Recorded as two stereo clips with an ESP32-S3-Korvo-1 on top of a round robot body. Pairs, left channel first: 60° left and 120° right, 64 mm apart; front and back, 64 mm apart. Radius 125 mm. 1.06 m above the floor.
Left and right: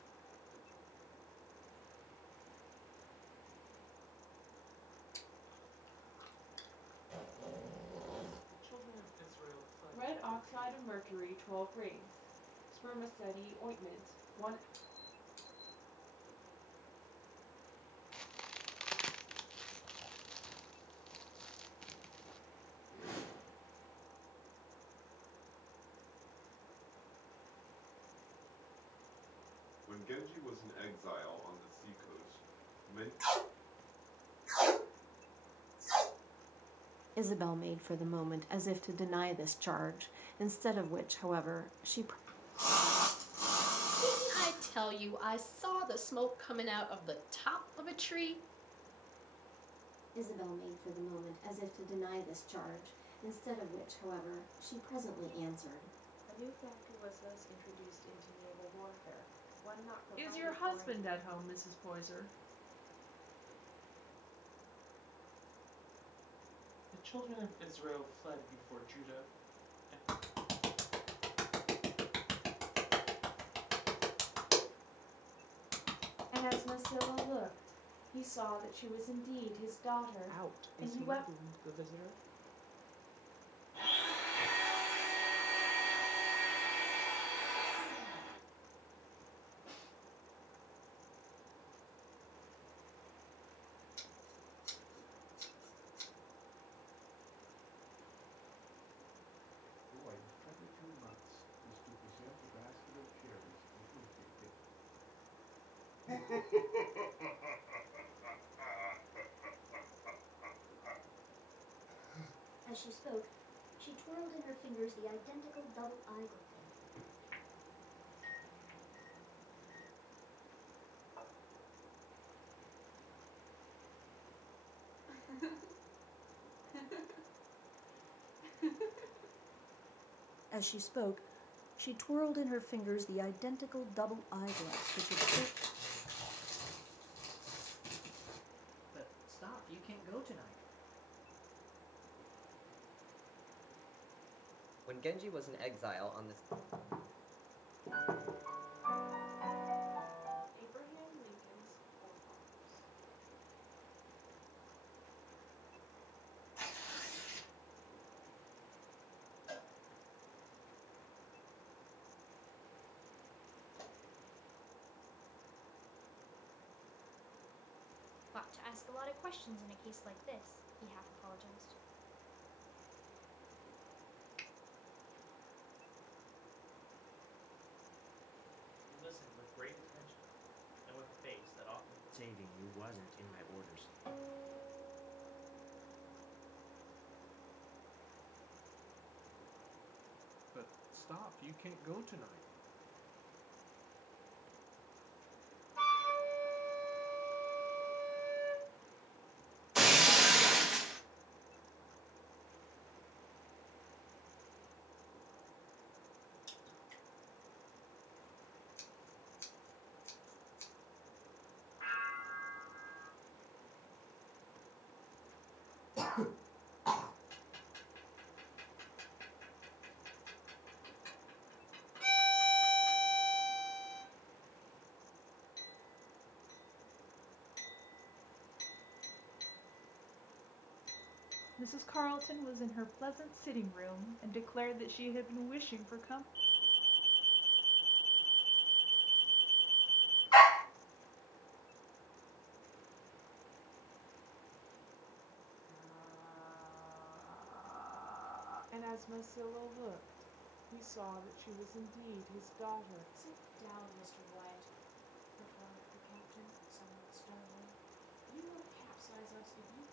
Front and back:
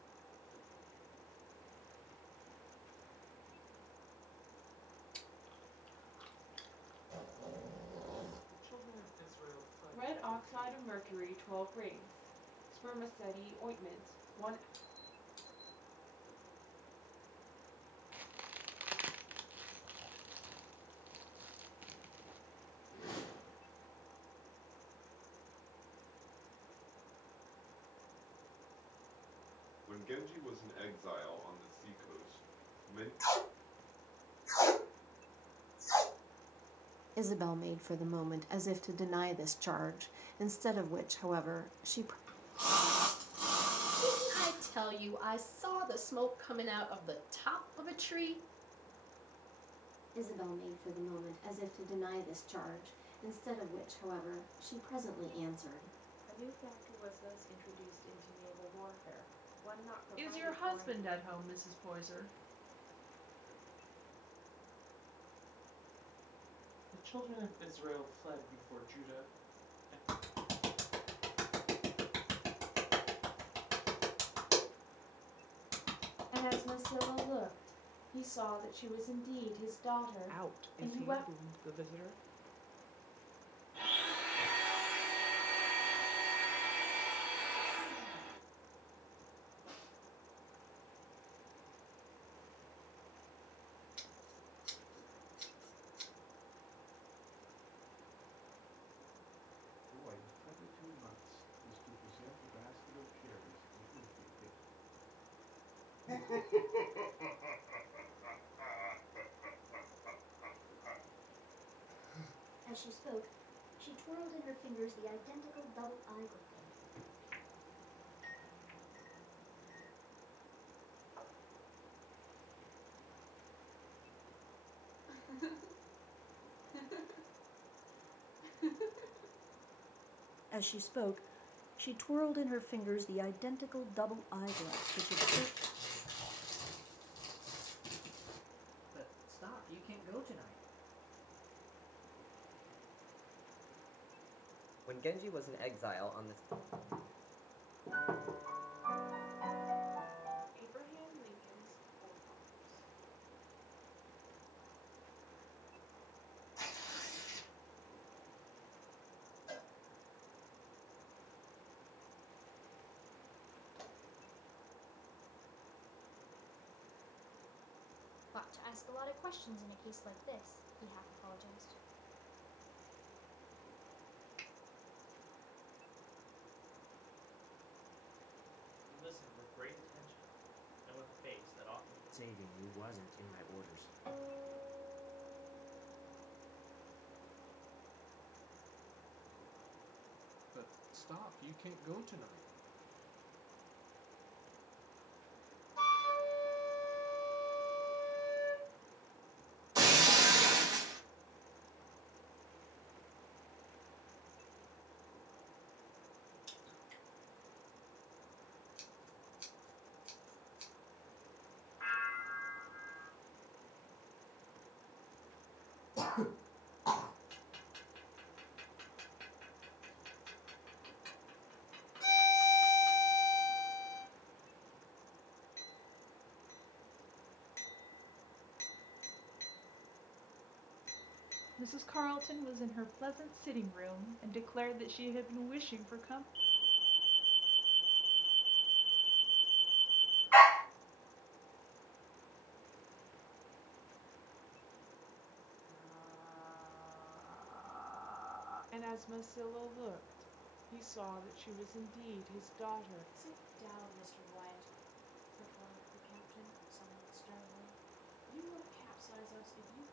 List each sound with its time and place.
5.1 s chewing: 65° left, 0.9 m
7.1 s a zipper: 160° left, 1.0 m
8.5 s a woman speaking: 30° left, 1.3 m
9.9 s a woman speaking: 100° left, 2.5 m
14.7 s a squeak: 15° left, 1.8 m
18.1 s a crack: 130° left, 0.5 m
22.9 s a whoosh: 5° left, 0.5 m
29.9 s a man speaking: 110° left, 2.5 m
33.2 s tape being pulled: 40° right, 0.6 m
37.2 s a woman speaking: 165° right, 0.6 m
42.3 s a splash: 110° left, 1.1 m
44.0 s a woman speaking: 135° left, 1.0 m
50.1 s a woman speaking: 100° left, 3 m
56.3 s a woman speaking: 50° left, 1.1 m
60.2 s a woman speaking: 115° left, 1.0 m
66.9 s a woman speaking: 140° left, 1.7 m
70.1 s a clap: 145° left, 1.7 m
76.3 s a woman speaking: 20° left, 1.5 m
80.3 s a woman speaking: 115° right, 0.6 m
83.7 s a blender: 110° left, 2 m
89.7 s a snare drum: 120° left, 3 m
94.0 s scissors: 105° left, 2.5 m
99.9 s a man speaking: 95° left, 2 m
106.1 s laughter: 30° left, 1.1 m
112.7 s a woman speaking: 120° left, 2 m
116.5 s a microwave: 95° left, 3.5 m
121.2 s a thud: 80° left, 2.5 m
125.1 s a giggle: 15° left, 1.1 m
130.5 s a woman speaking: 40° left, 0.5 m
134.5 s a crack: 15° left, 1.8 m
138.9 s a man speaking: 140° left, 1.1 m
144.9 s a man speaking: 45° right, 0.6 m
146.5 s knocking: 110° left, 1.0 m
147.9 s a piano: 135° left, 1.8 m
150.5 s a woman speaking: 80° left, 2.0 m
156.6 s tearing paper: 10° left, 1.5 m
159.5 s a cowbell: 35° left, 1.9 m
163.8 s a pop: 85° left, 1.5 m
168.3 s a woman speaking: 20° right, 0.6 m
174.4 s a finger snap: 135° left, 0.8 m
178.9 s a man speaking: 125° left, 2.5 m
182.1 s a man speaking: 10° right, 0.5 m
184.1 s a guitar: 115° left, 3 m
190.5 s a man speaking: straight behind, 0.6 m
195.8 s a flute: 5° right, 0.7 m
199.8 s breaking glass: 155° left, 0.6 m
206.5 s a crack: 85° left, 3 m
208.8 s scissors: 110° left, 1.5 m
211.8 s a bell: 55° left, 0.7 m
216.0 s throat clearing: 20° right, 0.8 m
217.3 s ticking: 95° left, 0.8 m
222.0 s a violin: 10° right, 1.1 m
225.6 s a clink: 50° left, 1.2 m
231.6 s a woman speaking: 115° left, 0.7 m
236.3 s an alarm: 85° left, 2.5 m
240.3 s a dog barking: 70° left, 0.6 m
245.7 s frying: 90° left, 3.5 m
248.7 s a woman speaking: 100° right, 0.6 m
253.2 s a woman speaking: 80° left, 3 m